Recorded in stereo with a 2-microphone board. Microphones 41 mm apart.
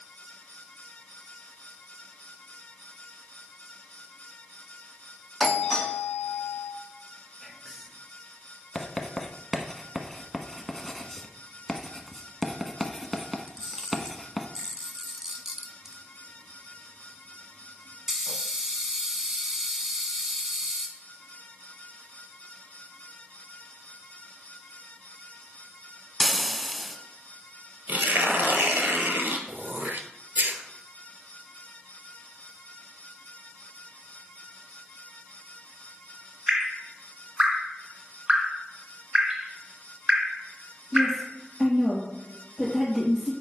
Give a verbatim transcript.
Yes, I know, but that didn't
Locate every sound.
5.4 s a doorbell: 5° left (ahead or behind), 2.5 m
7.4 s whispering: centre (ahead or behind), 1.5 m
8.8 s writing: 10° left (ahead or behind), 0.9 m
13.5 s a camera shutter: 15° right (ahead or behind), 1.3 m
26.2 s frying: centre (ahead or behind), 1.0 m
27.9 s tearing paper: 60° right (ahead or behind), 1.2 m
29.5 s throat clearing: 60° right (ahead or behind), 0.9 m
36.5 s dripping: 30° right (ahead or behind), 1.6 m
40.9 s a woman speaking: 10° right (ahead or behind), 3 m